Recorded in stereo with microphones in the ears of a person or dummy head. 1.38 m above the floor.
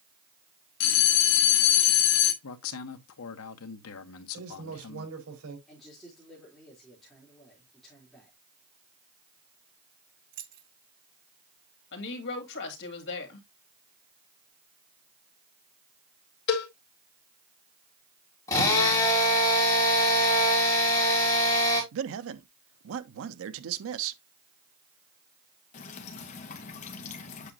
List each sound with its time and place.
0.8 s a bell: 80° left, 1.0 m
2.4 s a man speaking: 80° left, 1.1 m
4.3 s a man speaking: 80° right, 4.5 m
5.7 s a man speaking: centre (ahead or behind), 3.5 m
10.3 s keys jangling: 45° right (ahead or behind), 0.7 m
11.9 s a woman speaking: 60° left (ahead or behind), 2.5 m
16.5 s a cowbell: 65° left (ahead or behind), 1.4 m
18.5 s a drill: 20° left (ahead or behind), 5 m
21.9 s a man speaking: 75° right (ahead or behind), 1.0 m
25.7 s dripping: 45° left (ahead or behind), 1.2 m